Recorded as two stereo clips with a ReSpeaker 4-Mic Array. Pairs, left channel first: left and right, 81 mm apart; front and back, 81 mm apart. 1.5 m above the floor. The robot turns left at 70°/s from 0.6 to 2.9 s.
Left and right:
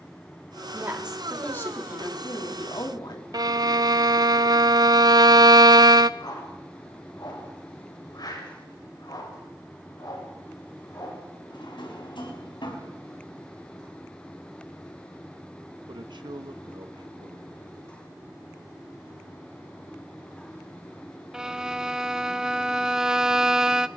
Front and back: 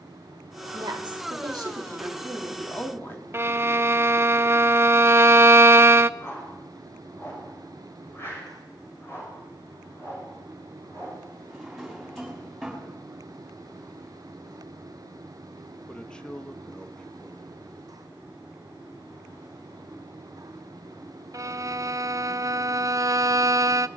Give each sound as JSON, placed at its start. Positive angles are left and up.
{"t": 0.7, "sound": "a woman speaking", "azimuth_deg": -145, "distance_m": 4.0}
{"t": 3.3, "sound": "a violin", "azimuth_deg": -125, "distance_m": 0.7}
{"t": 6.2, "sound": "a whoosh", "azimuth_deg": 60, "distance_m": 8.5}
{"t": 11.5, "sound": "a drawer", "azimuth_deg": 85, "distance_m": 6.5}
{"t": 15.9, "sound": "a man speaking", "azimuth_deg": -80, "distance_m": 1.6}
{"t": 21.3, "sound": "a violin", "azimuth_deg": -170, "distance_m": 0.7}